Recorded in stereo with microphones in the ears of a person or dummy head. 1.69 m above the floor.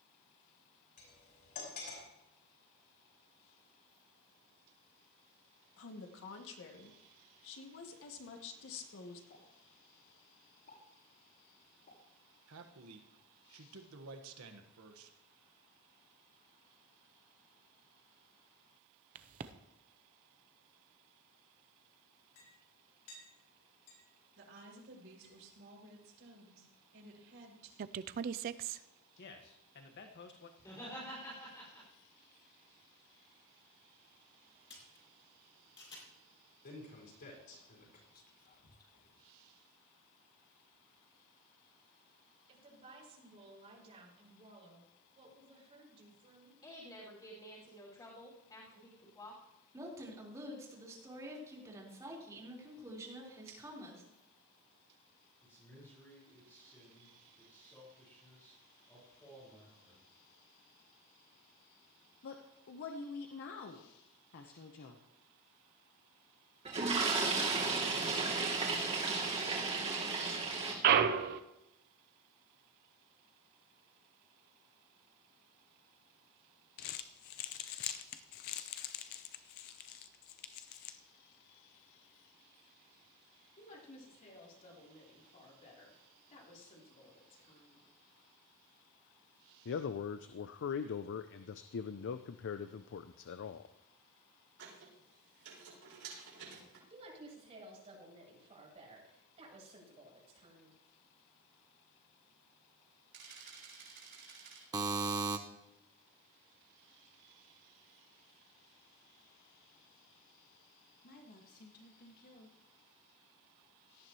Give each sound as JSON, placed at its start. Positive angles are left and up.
{"t": 1.0, "sound": "cutlery clinking", "side_deg": 50, "distance_m": 5.0}
{"t": 5.8, "sound": "a woman speaking", "side_deg": 65, "distance_m": 2.0}
{"t": 9.3, "sound": "a pop", "side_deg": 55, "distance_m": 5.5}
{"t": 12.5, "sound": "a man speaking", "side_deg": -75, "distance_m": 1.5}
{"t": 19.1, "sound": "a crack", "side_deg": -40, "distance_m": 0.8}
{"t": 22.4, "sound": "a clink", "side_deg": 65, "distance_m": 8.0}
{"t": 24.4, "sound": "a woman speaking", "side_deg": -70, "distance_m": 6.0}
{"t": 27.8, "sound": "a woman speaking", "side_deg": -45, "distance_m": 0.5}
{"t": 29.2, "sound": "a man speaking", "side_deg": 60, "distance_m": 1.7}
{"t": 30.6, "sound": "laughter", "side_deg": 15, "distance_m": 5.5}
{"t": 34.7, "sound": "a camera shutter", "side_deg": 25, "distance_m": 4.5}
{"t": 36.6, "sound": "a man speaking", "side_deg": 50, "distance_m": 4.5}
{"t": 38.1, "sound": "whispering", "side_deg": 45, "distance_m": 1.5}
{"t": 42.5, "sound": "a woman speaking", "side_deg": -35, "distance_m": 5.5}
{"t": 46.6, "sound": "a woman speaking", "side_deg": 25, "distance_m": 3.0}
{"t": 49.7, "sound": "a woman speaking", "side_deg": -20, "distance_m": 4.0}
{"t": 53.5, "sound": "a finger snap", "side_deg": -75, "distance_m": 5.5}
{"t": 55.4, "sound": "a man speaking", "side_deg": 15, "distance_m": 5.0}
{"t": 62.2, "sound": "a woman speaking", "side_deg": 50, "distance_m": 0.9}
{"t": 66.7, "sound": "a toilet flushing", "side_deg": -35, "distance_m": 2.5}
{"t": 70.8, "sound": "a clunk", "side_deg": -50, "distance_m": 0.8}
{"t": 76.8, "sound": "crumpling", "side_deg": 40, "distance_m": 0.7}
{"t": 83.6, "sound": "a woman speaking", "side_deg": 40, "distance_m": 3.5}
{"t": 89.7, "sound": "a man speaking", "side_deg": 60, "distance_m": 0.5}
{"t": 94.6, "sound": "a squeak", "side_deg": -75, "distance_m": 5.0}
{"t": 96.9, "sound": "a woman speaking", "side_deg": -35, "distance_m": 8.5}
{"t": 103.1, "sound": "a camera shutter", "side_deg": -60, "distance_m": 4.5}
{"t": 104.7, "sound": "a buzzer", "side_deg": -20, "distance_m": 0.9}
{"t": 111.0, "sound": "a woman speaking", "side_deg": 50, "distance_m": 1.9}